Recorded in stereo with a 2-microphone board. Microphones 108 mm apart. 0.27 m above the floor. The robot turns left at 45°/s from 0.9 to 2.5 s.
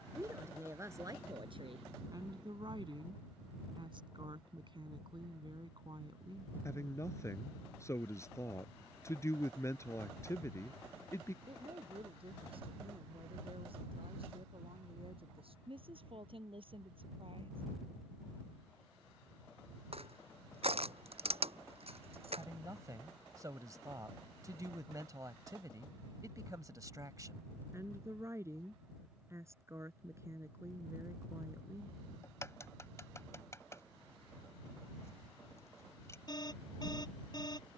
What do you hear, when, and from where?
0.1 s a woman speaking: 30° right; by 1.9 s 70° right
2.1 s a woman speaking: 35° right (ahead or behind); by 6.5 s 50° right (ahead or behind)
6.7 s a man speaking: 25° left (ahead or behind)
11.5 s a woman speaking: 60° right (ahead or behind)
15.7 s a woman speaking: 55° right (ahead or behind)
19.9 s crushing: 65° right (ahead or behind)
22.4 s a man speaking: 35° right (ahead or behind)
27.7 s a woman speaking: 25° right (ahead or behind)
32.2 s a crack: 25° left (ahead or behind)
36.3 s an alarm: 40° left (ahead or behind)